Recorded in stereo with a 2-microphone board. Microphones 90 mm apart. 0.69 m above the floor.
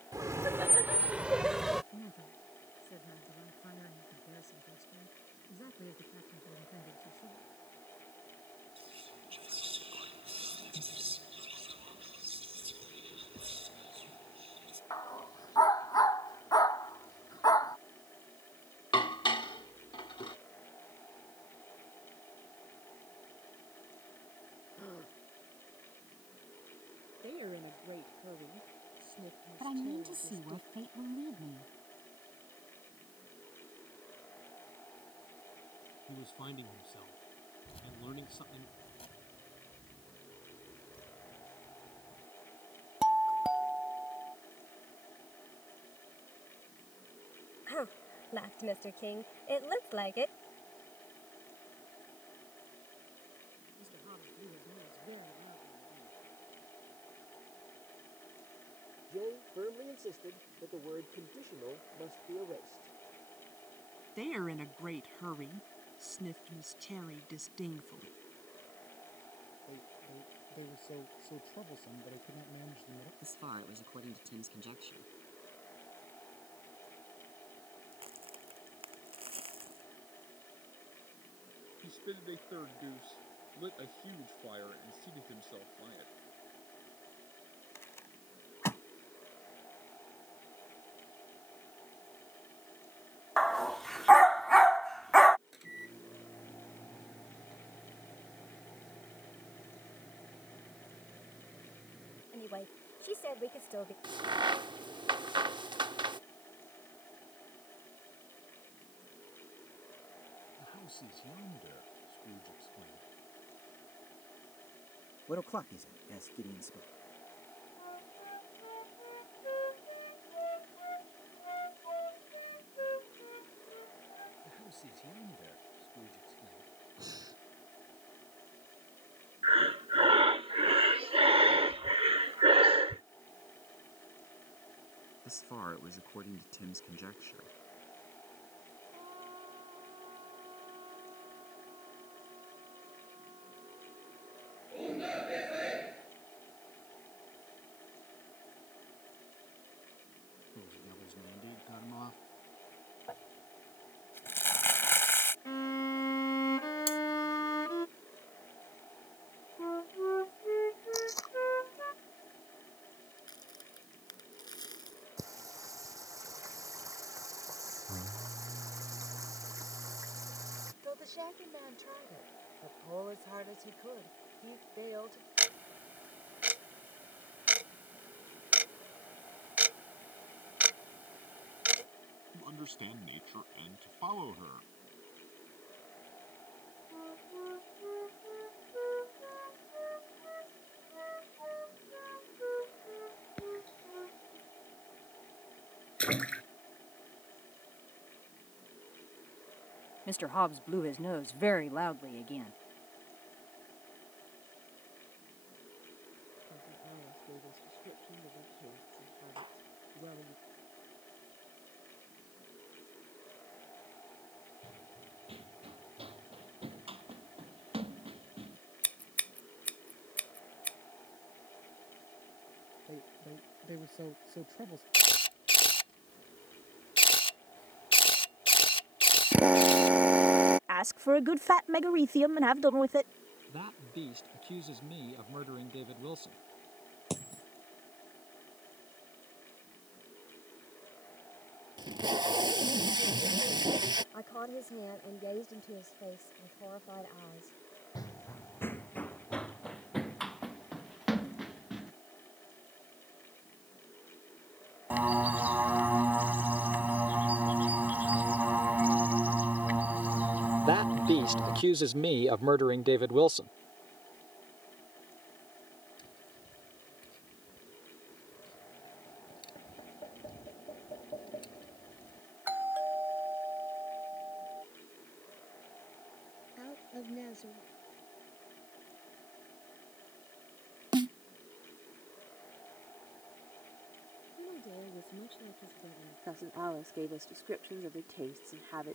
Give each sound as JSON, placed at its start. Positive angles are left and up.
{"t": 0.1, "sound": "laughter", "side_deg": -40}
{"t": 1.9, "sound": "a woman speaking", "side_deg": 30}
{"t": 8.8, "sound": "whispering", "side_deg": -80}
{"t": 14.9, "sound": "a dog barking", "side_deg": 40}
{"t": 18.9, "sound": "dishes clattering", "side_deg": 55}
{"t": 24.8, "sound": "a gasp", "side_deg": 15}
{"t": 27.2, "sound": "a woman speaking", "side_deg": -65}
{"t": 29.6, "sound": "a woman speaking", "side_deg": -65}
{"t": 36.1, "sound": "a man speaking", "side_deg": 55}
{"t": 37.6, "sound": "keys jangling", "side_deg": 85}
{"t": 43.0, "sound": "a doorbell", "side_deg": -5}
{"t": 47.7, "sound": "a woman speaking", "side_deg": 25}
{"t": 53.8, "sound": "a woman speaking", "side_deg": -75}
{"t": 59.1, "sound": "a man speaking", "side_deg": -35}
{"t": 64.2, "sound": "a woman speaking", "side_deg": 0}
{"t": 69.7, "sound": "a man speaking", "side_deg": 70}
{"t": 73.2, "sound": "a man speaking", "side_deg": -85}
{"t": 77.9, "sound": "a crack", "side_deg": -75}
{"t": 81.8, "sound": "a man speaking", "side_deg": -50}
{"t": 87.8, "sound": "a rattle", "side_deg": 30}
{"t": 93.4, "sound": "a dog barking", "side_deg": 5}
{"t": 95.5, "sound": "a microwave", "side_deg": 0}
{"t": 102.3, "sound": "a woman speaking", "side_deg": 20}
{"t": 104.0, "sound": "a crack", "side_deg": -55}
{"t": 110.6, "sound": "a man speaking", "side_deg": 55}
{"t": 115.3, "sound": "a man speaking", "side_deg": 25}
{"t": 117.8, "sound": "a flute", "side_deg": 80}
{"t": 124.4, "sound": "a man speaking", "side_deg": 0}
{"t": 127.0, "sound": "breathing", "side_deg": -40}
{"t": 129.4, "sound": "breathing", "side_deg": -75}
{"t": 135.2, "sound": "a man speaking", "side_deg": 30}
{"t": 138.9, "sound": "a trumpet", "side_deg": -65}
{"t": 144.7, "sound": "a shout", "side_deg": -10}
{"t": 150.6, "sound": "a man speaking", "side_deg": 60}
{"t": 153.1, "sound": "crumpling", "side_deg": 25}
{"t": 155.4, "sound": "a violin", "side_deg": 35}
{"t": 156.9, "sound": "cutlery clinking", "side_deg": 80}
{"t": 159.6, "sound": "a flute", "side_deg": 25}
{"t": 160.9, "sound": "tape being pulled", "side_deg": 40}
{"t": 163.2, "sound": "a crack", "side_deg": 45}
{"t": 165.2, "sound": "singing", "side_deg": -35}
{"t": 170.8, "sound": "a woman speaking", "side_deg": -40}
{"t": 175.4, "sound": "ticking", "side_deg": -15}
{"t": 182.3, "sound": "a man speaking", "side_deg": -80}
{"t": 186.9, "sound": "a flute", "side_deg": -10}
{"t": 193.4, "sound": "a splash", "side_deg": 15}
{"t": 200.1, "sound": "a woman speaking", "side_deg": 20}
{"t": 206.5, "sound": "a woman speaking", "side_deg": -85}
{"t": 209.3, "sound": "a gunshot", "side_deg": -60}
{"t": 214.6, "sound": "running footsteps", "side_deg": -85}
{"t": 218.8, "sound": "scissors", "side_deg": 15}
{"t": 222.9, "sound": "a man speaking", "side_deg": -45}
{"t": 224.9, "sound": "a camera shutter", "side_deg": 65}
{"t": 229.3, "sound": "a drill", "side_deg": -15}
{"t": 230.7, "sound": "a woman speaking", "side_deg": -30}
{"t": 233.5, "sound": "a man speaking", "side_deg": -75}
{"t": 237.1, "sound": "a dropped coin", "side_deg": 0}
{"t": 241.8, "sound": "tape being pulled", "side_deg": -50}
{"t": 244.1, "sound": "a woman speaking", "side_deg": 40}
{"t": 247.9, "sound": "running footsteps", "side_deg": 45}
{"t": 254.9, "sound": "a bird", "side_deg": -20}
{"t": 260.6, "sound": "a man speaking", "side_deg": -65}
{"t": 266.0, "sound": "tapping", "side_deg": 55}
{"t": 272.5, "sound": "a doorbell", "side_deg": -20}
{"t": 276.6, "sound": "a woman speaking", "side_deg": 5}
{"t": 280.9, "sound": "a snare drum", "side_deg": -50}
{"t": 284.4, "sound": "a woman speaking", "side_deg": 75}
{"t": 286.3, "sound": "a woman speaking", "side_deg": -30}